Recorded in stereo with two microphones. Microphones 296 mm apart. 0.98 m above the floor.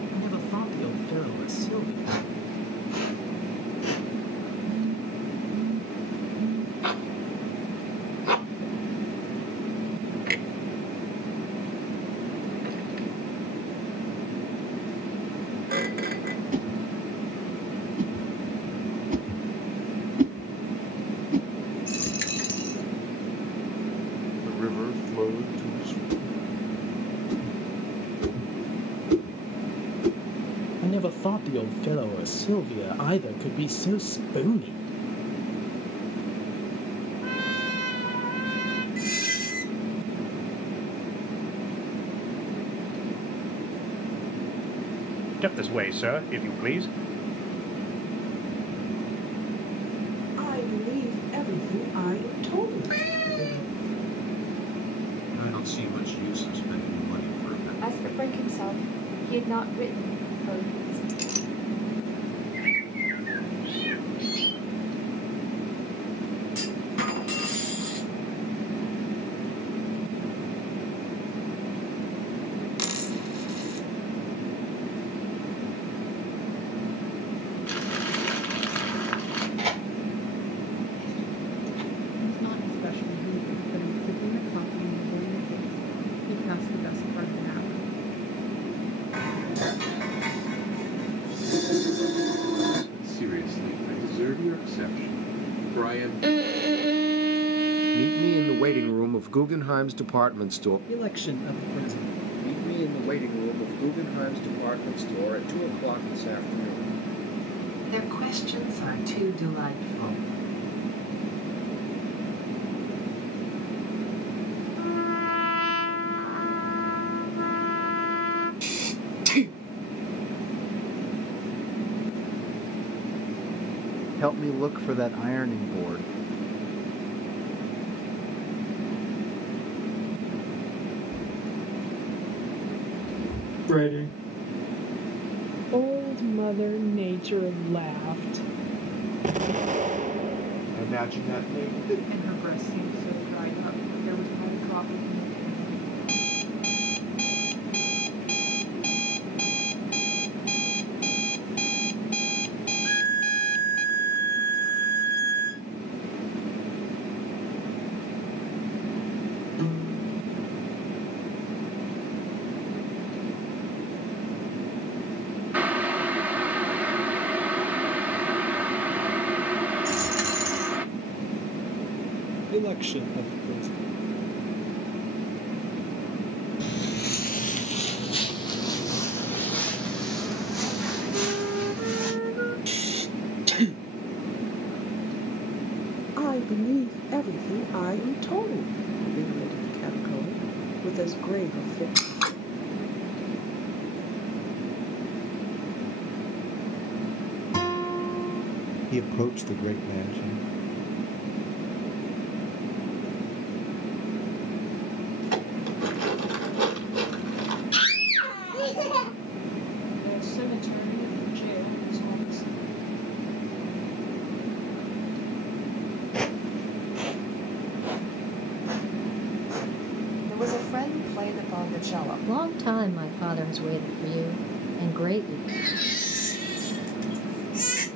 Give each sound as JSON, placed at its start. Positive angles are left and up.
{"t": 0.1, "sound": "a man speaking", "side_deg": 65, "distance_m": 1.1}
{"t": 2.1, "sound": "footsteps", "side_deg": 65, "distance_m": 2.5}
{"t": 4.7, "sound": "a phone buzzing", "side_deg": -65, "distance_m": 0.6}
{"t": 6.8, "sound": "a zipper", "side_deg": 70, "distance_m": 1.4}
{"t": 10.3, "sound": "a clunk", "side_deg": -30, "distance_m": 0.8}
{"t": 16.5, "sound": "a whoosh", "side_deg": -25, "distance_m": 1.7}
{"t": 21.9, "sound": "a dropped coin", "side_deg": 40, "distance_m": 1.2}
{"t": 24.4, "sound": "a man speaking", "side_deg": 0, "distance_m": 1.1}
{"t": 26.1, "sound": "a whoosh", "side_deg": -80, "distance_m": 3.5}
{"t": 30.8, "sound": "a man speaking", "side_deg": 20, "distance_m": 0.8}
{"t": 37.2, "sound": "a trumpet", "side_deg": -55, "distance_m": 1.4}
{"t": 39.0, "sound": "a squeak", "side_deg": 30, "distance_m": 0.8}
{"t": 45.4, "sound": "a man speaking", "side_deg": -5, "distance_m": 1.0}
{"t": 50.4, "sound": "a woman speaking", "side_deg": -25, "distance_m": 4.0}
{"t": 52.6, "sound": "a cat meowing", "side_deg": 65, "distance_m": 2.0}
{"t": 55.3, "sound": "a man speaking", "side_deg": 75, "distance_m": 2.0}
{"t": 57.8, "sound": "a woman speaking", "side_deg": 5, "distance_m": 3.5}
{"t": 61.1, "sound": "a clink", "side_deg": 55, "distance_m": 1.4}
{"t": 62.5, "sound": "a bird", "side_deg": 30, "distance_m": 1.9}
{"t": 66.5, "sound": "a clunk", "side_deg": 45, "distance_m": 2.0}
{"t": 72.8, "sound": "a dropped coin", "side_deg": 60, "distance_m": 1.2}
{"t": 77.7, "sound": "crumpling", "side_deg": 5, "distance_m": 3.0}
{"t": 79.6, "sound": "tearing paper", "side_deg": -20, "distance_m": 3.0}
{"t": 82.2, "sound": "a woman speaking", "side_deg": 40, "distance_m": 0.6}
{"t": 89.1, "sound": "dishes clattering", "side_deg": -40, "distance_m": 3.5}
{"t": 92.9, "sound": "a man speaking", "side_deg": -40, "distance_m": 2.5}
{"t": 96.2, "sound": "a violin", "side_deg": -35, "distance_m": 0.6}
{"t": 97.9, "sound": "a man speaking", "side_deg": -70, "distance_m": 0.6}
{"t": 100.9, "sound": "a man speaking", "side_deg": 45, "distance_m": 0.7}
{"t": 102.4, "sound": "a man speaking", "side_deg": 40, "distance_m": 1.6}
{"t": 107.9, "sound": "a woman speaking", "side_deg": -60, "distance_m": 3.5}
{"t": 114.8, "sound": "a trumpet", "side_deg": 50, "distance_m": 0.9}
{"t": 118.6, "sound": "breathing", "side_deg": -75, "distance_m": 1.4}
{"t": 124.2, "sound": "a man speaking", "side_deg": -5, "distance_m": 0.6}
{"t": 131.1, "sound": "writing", "side_deg": 55, "distance_m": 3.5}
{"t": 135.7, "sound": "a woman speaking", "side_deg": -20, "distance_m": 0.8}
{"t": 139.2, "sound": "an explosion", "side_deg": -25, "distance_m": 0.6}
{"t": 140.7, "sound": "a man speaking", "side_deg": 0, "distance_m": 3.0}
{"t": 142.1, "sound": "a woman speaking", "side_deg": -70, "distance_m": 2.0}
{"t": 146.0, "sound": "an alarm clock", "side_deg": 5, "distance_m": 0.7}
{"t": 152.8, "sound": "a violin", "side_deg": 55, "distance_m": 1.4}
{"t": 159.6, "sound": "a piano", "side_deg": -60, "distance_m": 2.0}
{"t": 165.5, "sound": "boiling", "side_deg": -5, "distance_m": 1.2}
{"t": 169.8, "sound": "a dropped coin", "side_deg": -40, "distance_m": 2.5}
{"t": 172.5, "sound": "a man speaking", "side_deg": -20, "distance_m": 0.9}
{"t": 176.6, "sound": "footsteps", "side_deg": 40, "distance_m": 1.5}
{"t": 181.1, "sound": "a flute", "side_deg": -50, "distance_m": 0.9}
{"t": 182.7, "sound": "breathing", "side_deg": -20, "distance_m": 0.8}
{"t": 186.2, "sound": "a woman speaking", "side_deg": 10, "distance_m": 1.5}
{"t": 191.9, "sound": "scissors", "side_deg": 65, "distance_m": 0.9}
{"t": 197.5, "sound": "a guitar", "side_deg": -75, "distance_m": 4.0}
{"t": 198.9, "sound": "a man speaking", "side_deg": 25, "distance_m": 0.6}
{"t": 205.2, "sound": "dishes clattering", "side_deg": -55, "distance_m": 3.0}
{"t": 207.7, "sound": "a scream", "side_deg": 20, "distance_m": 1.5}
{"t": 210.0, "sound": "a woman speaking", "side_deg": 55, "distance_m": 1.8}
{"t": 216.1, "sound": "footsteps", "side_deg": 5, "distance_m": 1.1}
{"t": 220.3, "sound": "a woman speaking", "side_deg": -10, "distance_m": 3.0}
{"t": 222.3, "sound": "a woman speaking", "side_deg": -15, "distance_m": 1.2}
{"t": 225.5, "sound": "a baby crying", "side_deg": 30, "distance_m": 2.0}